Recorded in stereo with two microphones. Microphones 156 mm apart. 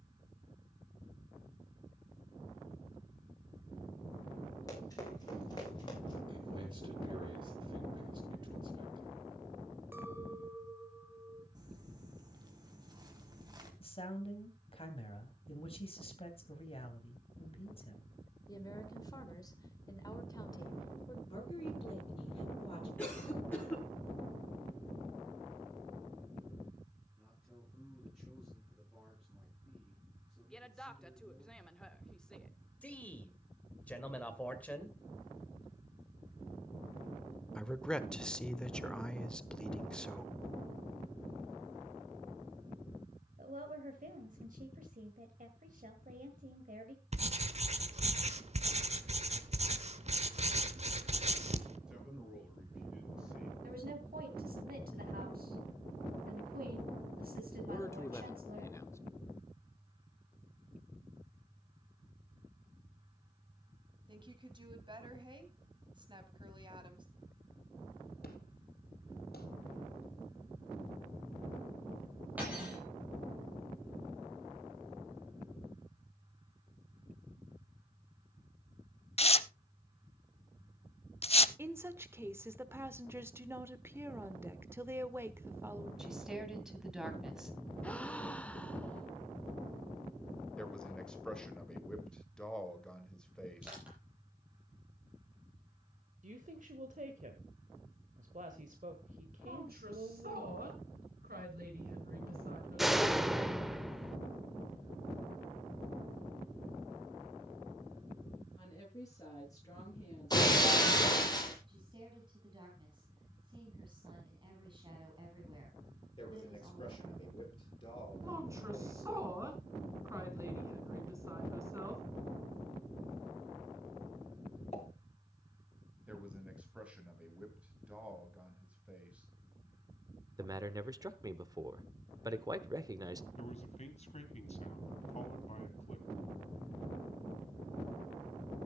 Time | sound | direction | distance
4.7 | running footsteps | 20° left (ahead or behind) | 7.5 m
6.3 | a man speaking | 25° right (ahead or behind) | 8 m
9.9 | a clink | 15° right (ahead or behind) | 1.4 m
11.6 | crumpling | 25° right (ahead or behind) | 3 m
13.8 | a man speaking | 35° left (ahead or behind) | 3 m
18.5 | a woman speaking | 25° left (ahead or behind) | 1.6 m
21.3 | a woman speaking | 30° left (ahead or behind) | 8 m
23.0 | a cough | 10° left (ahead or behind) | 3 m
27.2 | a man speaking | 5° right (ahead or behind) | 8 m
30.4 | a woman speaking | 5° left (ahead or behind) | 1.2 m
32.8 | a man speaking | 10° left (ahead or behind) | 2 m
37.5 | a man speaking | 5° left (ahead or behind) | 1.0 m
43.4 | a woman speaking | 60° right (ahead or behind) | 1.9 m
47.1 | writing | 45° right (ahead or behind) | 1.0 m
51.9 | a man speaking | 5° right (ahead or behind) | 7 m
53.6 | a woman speaking | 70° right (ahead or behind) | 3 m
57.7 | a man speaking | 20° left (ahead or behind) | 0.8 m
64.1 | a woman speaking | 30° right (ahead or behind) | 2.5 m
68.2 | an explosion | 80° left | 3 m
72.4 | cutlery clinking | 10° right (ahead or behind) | 8 m
79.2 | tearing paper | 40° left (ahead or behind) | 0.5 m
81.6 | a woman speaking | 15° right (ahead or behind) | 1.0 m
86.0 | a woman speaking | 5° right (ahead or behind) | 2.5 m
87.8 | a gasp | 10° left (ahead or behind) | 0.7 m
90.6 | a man speaking | 5° left (ahead or behind) | 2 m
93.6 | crushing | 5° right (ahead or behind) | 8 m
96.2 | a woman speaking | 55° right (ahead or behind) | 1.5 m
99.4 | a woman speaking | 80° right | 6 m
102.8 | a door slam | centre (ahead or behind) | 0.8 m
108.5 | a woman speaking | 25° left (ahead or behind) | 9.5 m
110.3 | breaking glass | 25° left (ahead or behind) | 3 m
111.7 | a woman speaking | 30° right (ahead or behind) | 3.5 m
116.2 | a man speaking | 30° left (ahead or behind) | 8 m
118.2 | a woman speaking | 20° right (ahead or behind) | 4.5 m
124.7 | a pop | 45° left (ahead or behind) | 3 m
126.1 | a man speaking | 10° right (ahead or behind) | 2.5 m
130.4 | a man speaking | 25° right (ahead or behind) | 0.9 m
133.3 | a man speaking | 45° left (ahead or behind) | 2.5 m